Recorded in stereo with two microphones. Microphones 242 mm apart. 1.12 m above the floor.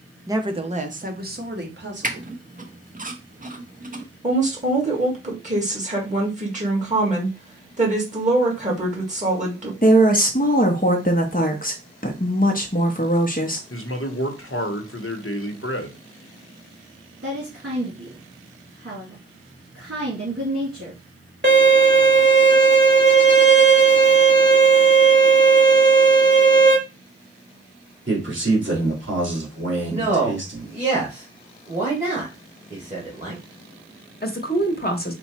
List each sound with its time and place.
0.3 s a woman speaking: 10° right (ahead or behind), 0.6 m; by 2.3 s 50° right (ahead or behind), 1.4 m
2.0 s a squeak: 35° right (ahead or behind), 0.6 m
4.2 s a woman speaking: 30° right (ahead or behind), 1.5 m
9.8 s a woman speaking: 35° left (ahead or behind), 0.6 m
13.7 s a man speaking: 60° left (ahead or behind), 0.9 m
17.2 s a woman speaking: 70° right (ahead or behind), 1.9 m
21.4 s a violin: 50° right (ahead or behind), 1.4 m
28.1 s a man speaking: 55° right (ahead or behind), 2.0 m
29.9 s a man speaking: 30° right (ahead or behind), 1.8 m
34.2 s a woman speaking: 40° left (ahead or behind), 0.8 m